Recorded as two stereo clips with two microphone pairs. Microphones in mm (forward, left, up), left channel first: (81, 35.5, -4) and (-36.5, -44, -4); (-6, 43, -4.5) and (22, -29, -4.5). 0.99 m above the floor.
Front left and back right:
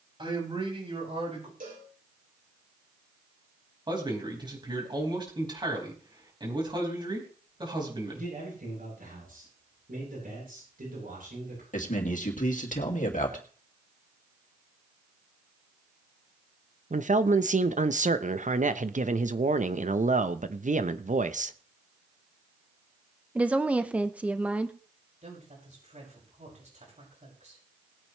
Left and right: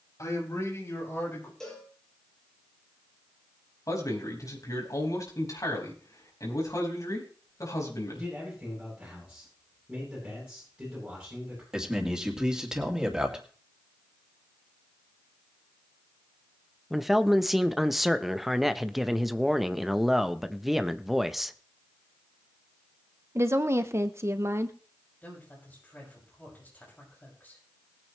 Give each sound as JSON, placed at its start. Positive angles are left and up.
{"t": 0.2, "sound": "a man speaking", "azimuth_deg": 160, "distance_m": 7.0}
{"t": 1.6, "sound": "a cowbell", "azimuth_deg": -165, "distance_m": 7.0}
{"t": 3.9, "sound": "a man speaking", "azimuth_deg": 155, "distance_m": 5.5}
{"t": 8.1, "sound": "a man speaking", "azimuth_deg": -145, "distance_m": 9.0}
{"t": 11.7, "sound": "a man speaking", "azimuth_deg": 15, "distance_m": 2.5}
{"t": 16.9, "sound": "a man speaking", "azimuth_deg": -155, "distance_m": 0.8}
{"t": 23.4, "sound": "a woman speaking", "azimuth_deg": -70, "distance_m": 0.8}
{"t": 25.2, "sound": "a woman speaking", "azimuth_deg": 180, "distance_m": 6.0}